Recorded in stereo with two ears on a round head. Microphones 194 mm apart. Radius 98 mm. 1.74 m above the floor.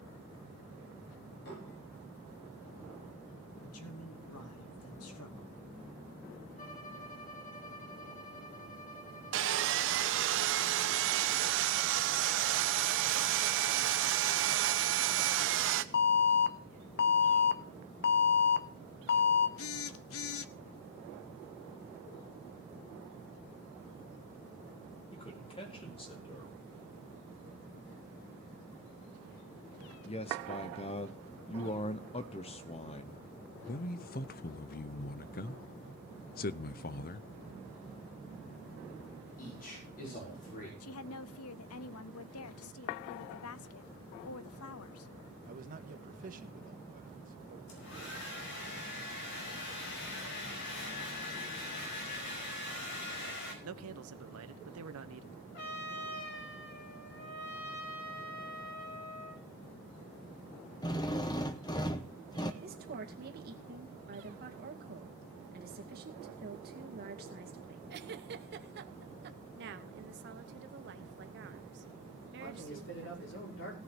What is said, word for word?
German writhed and struggled. Catch him, said Darwin. Yes, by God, you are an utter swine. Very thoughtful of you, Monica, said my father. Each is all three. She had no fear that anyone would dare to steal either the basket or the flowers. I was not yet proficient with all the weapons. No candles have been lighted, but they were not needed. This torch may be eaten either hot or cold, and is sufficient to fill two large-sized plates. Now, in the solitude of a life like ours, marriage has fitted up his own dark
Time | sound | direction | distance
1.4 | dishes clattering | 55° left (ahead or behind) | 8 m
3.6 | a man speaking | 75° left (ahead or behind) | 2 m
6.6 | a violin | 35° left (ahead or behind) | 2 m
9.3 | sawing | 60° right (ahead or behind) | 0.8 m
15.9 | an alarm | 50° left (ahead or behind) | 0.9 m
19.6 | a phone buzzing | 70° left (ahead or behind) | 0.7 m
25.1 | a man speaking | 25° left (ahead or behind) | 4 m
30.1 | a man speaking | 30° left (ahead or behind) | 0.8 m
33.7 | a man speaking | 45° left (ahead or behind) | 0.5 m
39.4 | a man speaking | 40° left (ahead or behind) | 5.5 m
40.8 | a woman speaking | 75° left (ahead or behind) | 0.7 m
45.5 | a man speaking | 40° right (ahead or behind) | 1.3 m
47.7 | a hair dryer | 60° left (ahead or behind) | 4.5 m
53.6 | a man speaking | 75° right (ahead or behind) | 1.1 m
55.5 | a trumpet | 55° left (ahead or behind) | 3.5 m
60.8 | a drill | 20° left (ahead or behind) | 0.8 m
62.6 | a woman speaking | 50° right (ahead or behind) | 2 m
67.9 | a giggle | 50° right (ahead or behind) | 0.9 m
69.6 | a woman speaking | 50° right (ahead or behind) | 1.1 m
72.4 | a man speaking | 60° left (ahead or behind) | 6 m